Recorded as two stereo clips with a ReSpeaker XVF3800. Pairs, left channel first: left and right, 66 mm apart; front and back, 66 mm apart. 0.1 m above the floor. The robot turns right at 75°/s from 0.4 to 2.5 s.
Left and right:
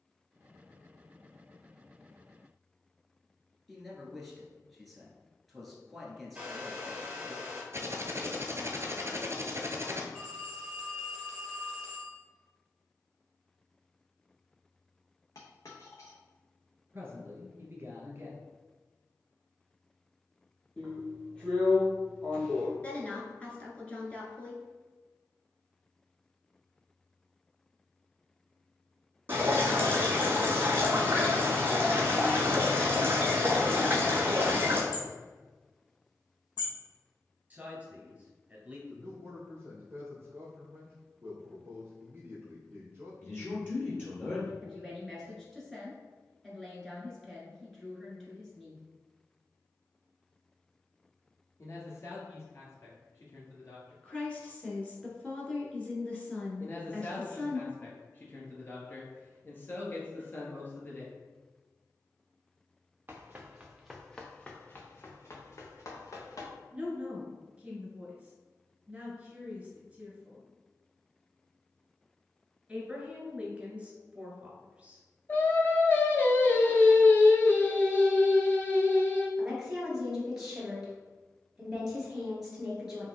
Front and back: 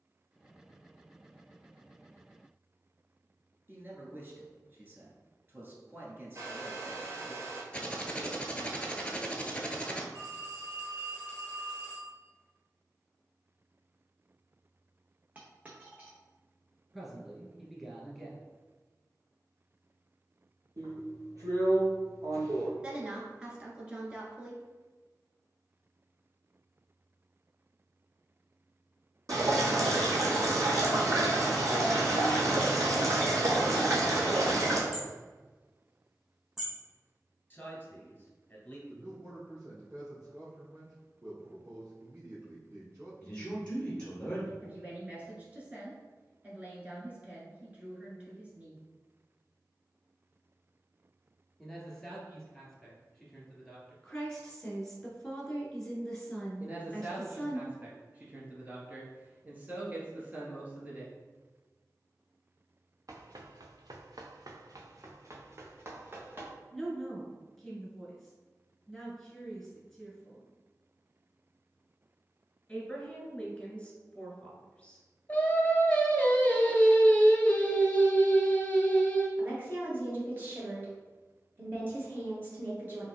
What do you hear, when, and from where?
3.7 s a man speaking: straight behind, 1.2 m
6.3 s a hair dryer: 155° right, 1.0 m
7.7 s typing on a keyboard: 70° right, 0.8 m
10.2 s a phone ringing: 45° left, 1.3 m
15.3 s a dropped coin: 115° left, 1.2 m
16.9 s a man speaking: 90° right, 1.6 m
20.8 s a drill: 165° left, 1.6 m
22.8 s a woman speaking: 130° left, 1.2 m
29.3 s dripping: 145° right, 1.4 m
34.9 s hammering: 95° left, 0.8 m
37.5 s a man speaking: 45° right, 1.2 m
38.9 s a man speaking: 145° right, 1.9 m
43.2 s a man speaking: 65° left, 2.0 m
44.6 s a woman speaking: 170° left, 1.5 m
51.6 s a man speaking: 80° left, 1.4 m
54.0 s a woman speaking: 55° left, 1.1 m
56.6 s a man speaking: 130° left, 1.5 m
63.1 s running footsteps: 145° right, 0.9 m; by 66.5 s 120° left, 1.7 m
66.7 s a woman speaking: 85° right, 1.7 m
72.7 s a woman speaking: 50° right, 1.2 m
75.3 s singing: 50° left, 0.8 m
79.4 s a woman speaking: 165° right, 1.8 m